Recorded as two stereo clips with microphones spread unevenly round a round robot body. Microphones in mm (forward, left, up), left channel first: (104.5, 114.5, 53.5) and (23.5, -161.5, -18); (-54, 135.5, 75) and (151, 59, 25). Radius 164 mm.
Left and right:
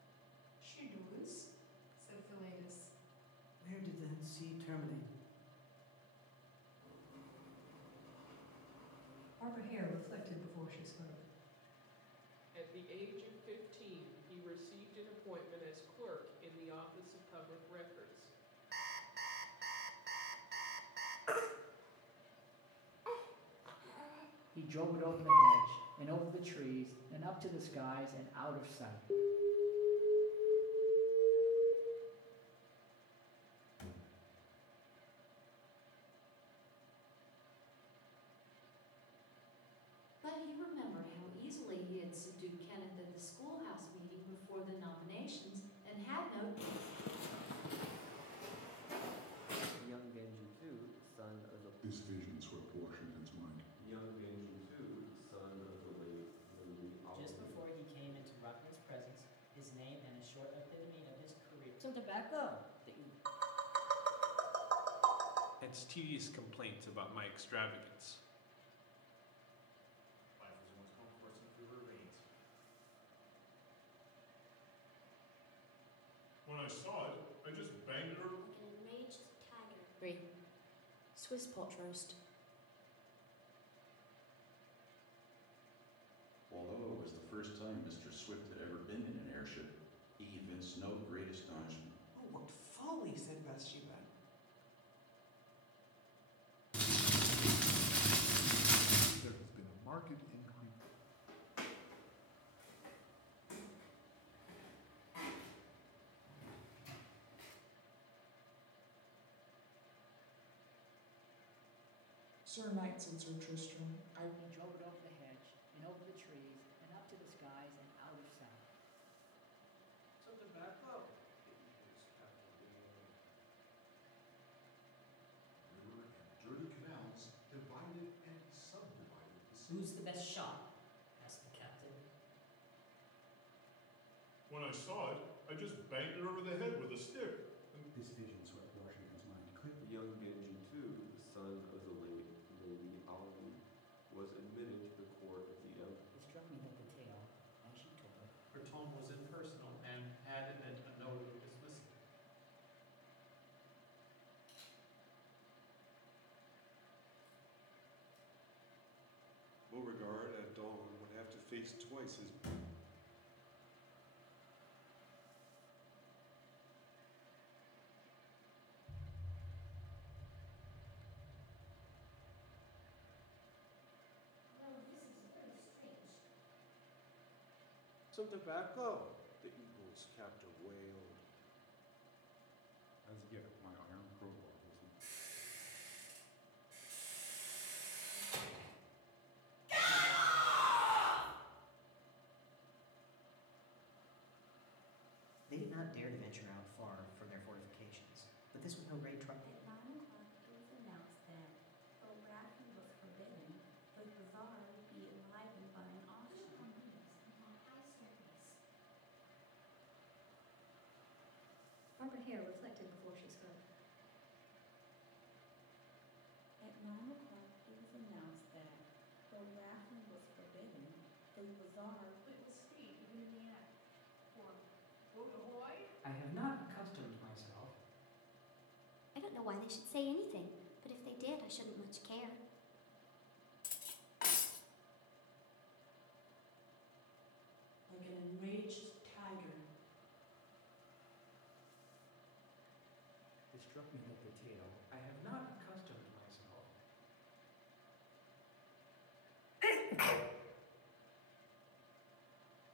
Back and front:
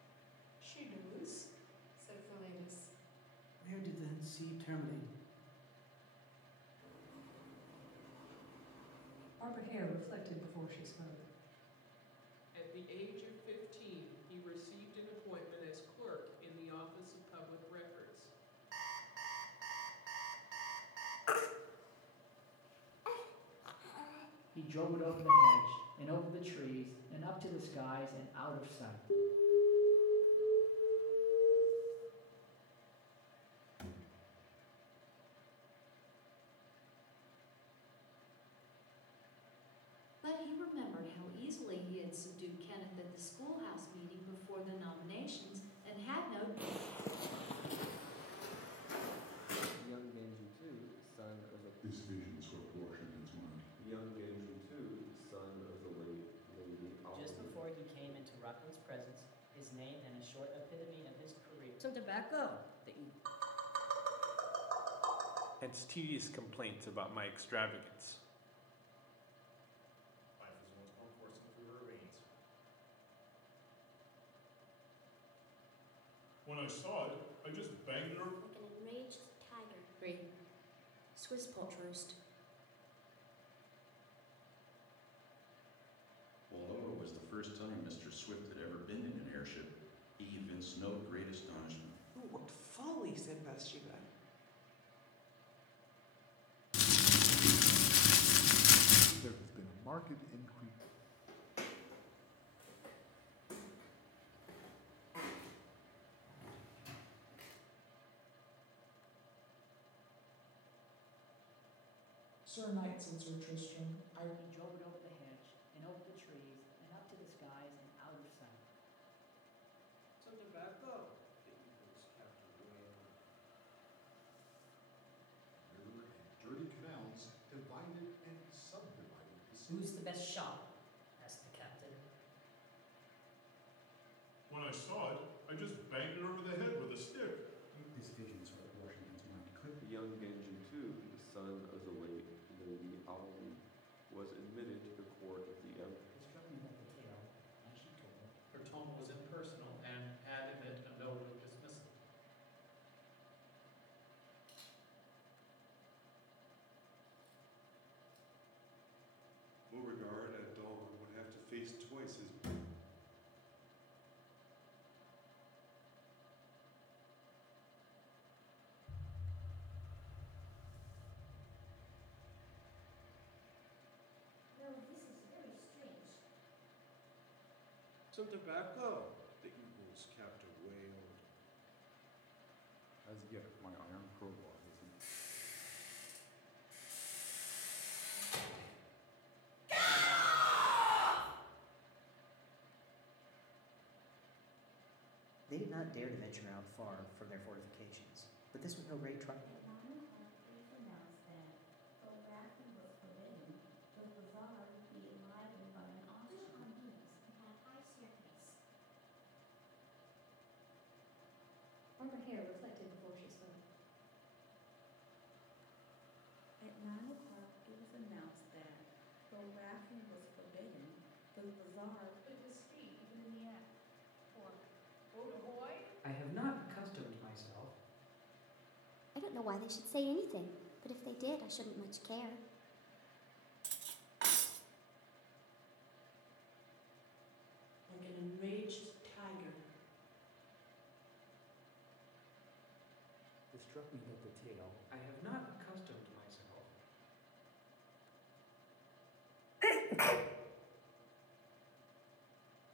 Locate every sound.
0.6 s a woman speaking: 95° left, 3 m; by 3.0 s 90° left, 4 m
3.6 s a man speaking: 130° left, 1.8 m
6.8 s writing: 90° left, 3.5 m
9.4 s a woman speaking: 90° left, 3.5 m
12.5 s a woman speaking: 175° left, 1.6 m
18.7 s an alarm clock: 50° right, 0.9 m
21.3 s a baby crying: 160° left, 0.6 m
24.6 s a man speaking: 140° right, 0.9 m
29.1 s an alarm: 165° left, 0.9 m
33.8 s a thud: 75° left, 2 m
40.2 s a woman speaking: 135° left, 2.0 m
46.6 s footsteps: 70° left, 0.9 m; by 49.7 s 145° left, 2 m
49.8 s a man speaking: 125° right, 0.8 m
51.8 s a man speaking: 85° right, 1.3 m
53.8 s a man speaking: 80° left, 2.5 m
57.1 s a man speaking: 60° left, 2 m
61.8 s a man speaking: 150° left, 0.8 m
63.2 s tapping: 55° right, 1.3 m
65.6 s a man speaking: 65° left, 0.8 m
70.4 s a man speaking: 120° left, 2.5 m
76.5 s a man speaking: 95° left, 2.5 m
78.4 s a woman speaking: 75° left, 2.5 m
80.0 s a woman speaking: 5° left, 1.3 m
86.5 s a man speaking: 160° left, 1.7 m
92.2 s a woman speaking: 65° left, 2 m
96.7 s crumpling: 170° left, 0.5 m
99.2 s a man speaking: 70° left, 0.7 m
100.8 s footsteps: 115° left, 1.7 m; by 107.5 s 80° left, 5 m
106.5 s a microwave: 95° left, 4 m
112.5 s a woman speaking: 125° right, 1.5 m
114.4 s a man speaking: 135° right, 1.0 m
120.2 s a man speaking: 110° left, 1.7 m
125.6 s a man speaking: 90° left, 4 m
129.7 s a man speaking: 85° left, 4 m
134.5 s a man speaking: 175° left, 1.9 m
137.9 s a man speaking: 130° left, 2.5 m
139.8 s a man speaking: 60° left, 1.5 m
146.1 s a man speaking: 95° right, 1.4 m
148.5 s a man speaking: 115° left, 3 m
154.5 s a camera shutter: 85° left, 3.5 m
159.7 s a man speaking: 50° right, 1.3 m
162.4 s a thud: 95° left, 4 m
168.9 s an explosion: 150° left, 0.6 m
174.5 s a woman speaking: 115° left, 4 m
178.1 s a man speaking: 10° right, 1.2 m
183.1 s a man speaking: 70° left, 0.9 m
185.0 s a squeak: straight behind, 1.5 m
189.7 s a shout: 70° left, 3 m
195.5 s a man speaking: 75° left, 1.3 m
199.4 s a woman speaking: 115° right, 1.9 m
206.3 s a woman speaking: 75° left, 3.5 m
212.0 s a woman speaking: 80° right, 1.7 m
216.6 s a woman speaking: 145° left, 1.2 m
222.2 s a woman speaking: 80° left, 4 m
226.0 s a man speaking: 105° left, 2 m
229.2 s a woman speaking: 75° left, 1.0 m
233.6 s cutlery clinking: 5° left, 0.5 m
237.9 s a woman speaking: 115° left, 3.5 m
243.5 s a man speaking: 40° left, 1.5 m
244.9 s a man speaking: 125° left, 2.5 m
249.6 s a sneeze: 70° left, 0.9 m